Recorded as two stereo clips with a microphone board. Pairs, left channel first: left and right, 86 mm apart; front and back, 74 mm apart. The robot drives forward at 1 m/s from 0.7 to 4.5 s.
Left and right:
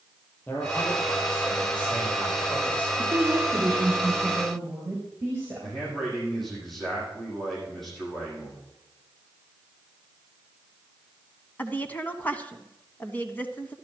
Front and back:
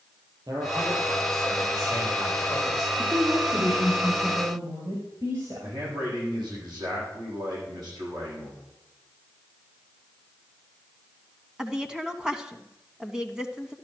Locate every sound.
0.5 s a man speaking: 160° left, 6 m; by 2.9 s 165° left, 8 m
3.0 s a woman speaking: 140° right, 3 m; by 5.8 s 155° right, 4 m
5.6 s a man speaking: straight behind, 9.5 m
11.6 s a woman speaking: 115° left, 1.0 m